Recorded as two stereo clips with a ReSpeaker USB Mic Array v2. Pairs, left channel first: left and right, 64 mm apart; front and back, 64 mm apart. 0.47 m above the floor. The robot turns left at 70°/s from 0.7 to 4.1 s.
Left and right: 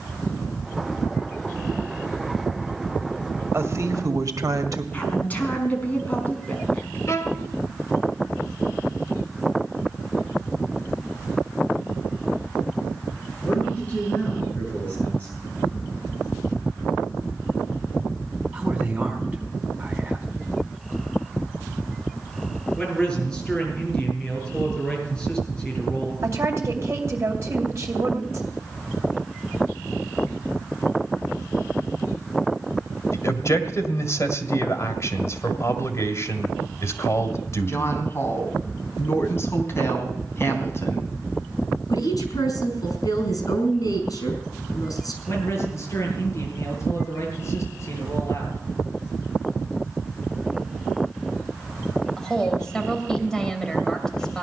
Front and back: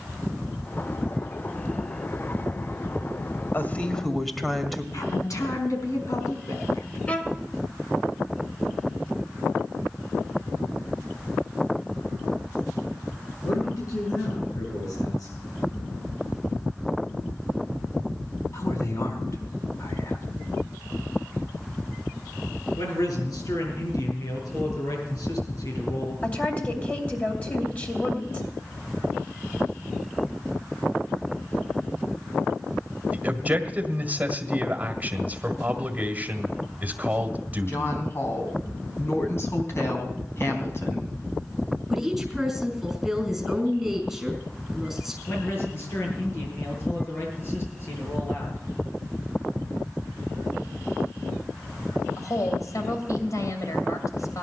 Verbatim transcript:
A thief who was trying to have time to be a public figure. What did you do now? Your boys asked. How are they armed? I asked. When risen, stir an Indian meal full of the right consistency to roll. I tried to get Kate to go too, but she wouldn't. The objective necessity of actions from obligation is called duty. John Hall, Norton's Hotel, Hamilton. But each person fulfill his own nature must. When risen, stir an Indian meal full of the right consistency to roll out. A hole several feet in diameter marked the spot.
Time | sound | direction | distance
3.5 | a woman speaking | 50° right | 1.8 m
4.9 | a woman speaking | 25° left | 4 m
7.1 | a violin | 65° left | 1.6 m
13.4 | a man speaking | 25° left | 6.5 m
18.5 | a man speaking | 25° right | 5 m
22.8 | a man speaking | 10° left | 6.5 m
26.2 | a woman speaking | 55° right | 2.5 m
33.1 | a man speaking | 115° left | 2.0 m
37.7 | a woman speaking | 45° left | 4 m
41.9 | a woman speaking | 90° left | 5 m
45.3 | a man speaking | 45° left | 7.5 m
52.2 | a woman speaking | 10° left | 2.5 m